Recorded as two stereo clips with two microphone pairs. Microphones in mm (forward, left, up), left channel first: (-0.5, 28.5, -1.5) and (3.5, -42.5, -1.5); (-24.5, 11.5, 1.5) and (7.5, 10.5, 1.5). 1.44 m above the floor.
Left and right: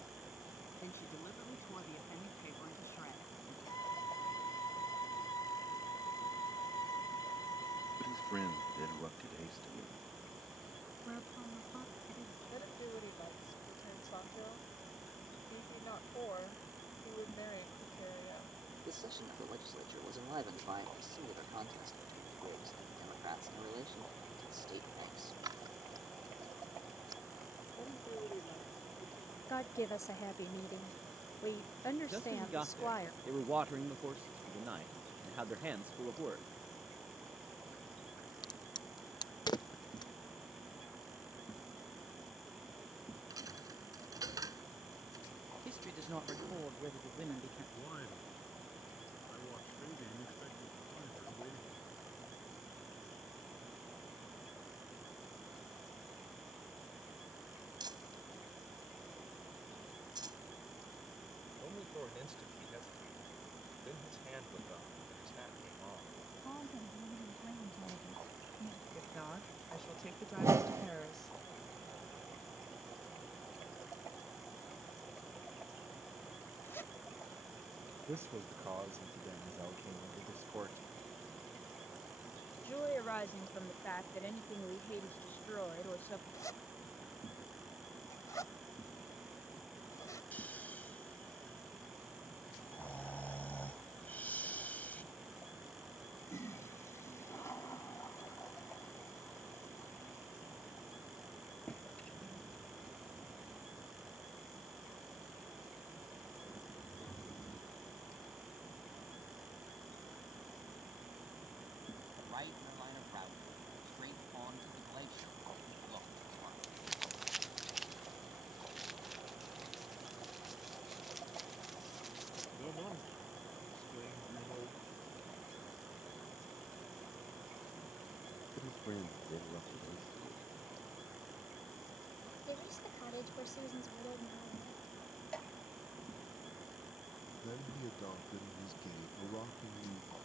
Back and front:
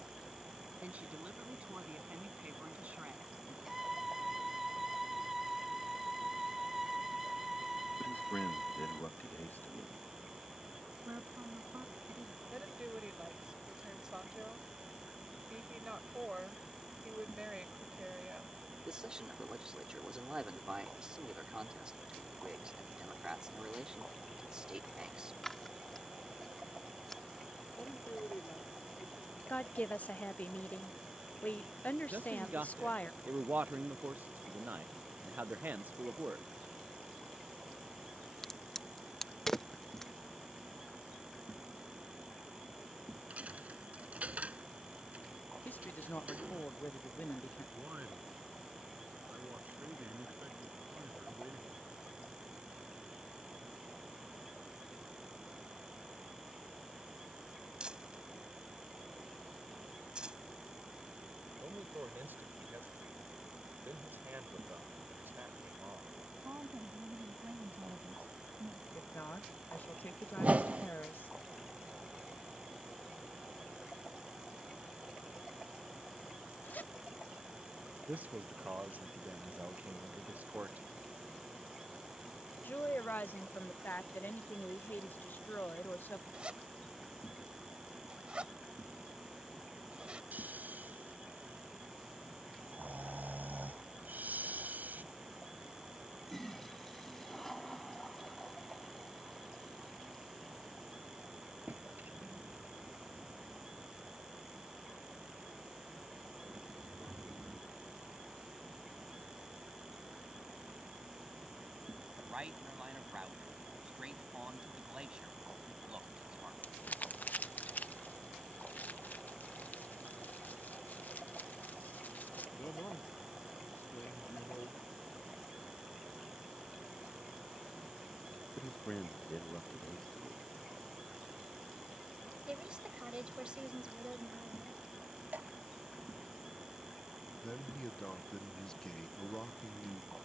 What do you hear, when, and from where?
0.8 s a woman speaking: 40° left
3.6 s a violin: 75° left
8.0 s a man speaking: 175° right
11.1 s a woman speaking: 5° left
12.5 s a woman speaking: 65° left
18.9 s a man speaking: 70° right
25.4 s scissors: 105° right
27.8 s a woman speaking: 145° left
29.5 s a woman speaking: 140° left
32.1 s a man speaking: 20° right
38.4 s a crack: 100° left
43.3 s a dropped coin: 50° right
45.6 s a man speaking: 160° right
47.7 s a man speaking: 25° left
57.8 s crumpling: 65° right
61.6 s a man speaking: 5° right
66.4 s a woman speaking: 20° left
68.9 s a woman speaking: straight behind
70.4 s a whoosh: 45° right
76.6 s a zipper: 150° left
78.1 s a man speaking: 35° right
82.6 s a woman speaking: 160° left
86.3 s a zipper: 50° left
90.3 s snoring: 25° left
96.3 s a toilet flushing: 100° left
101.7 s a drawer: 20° left
112.2 s a man speaking: 65° right
116.6 s crumpling: 175° right
122.6 s a man speaking: 170° left
128.6 s a man speaking: 105° left
132.5 s a woman speaking: 55° left
135.3 s dripping: 15° left
137.4 s a man speaking: 110° left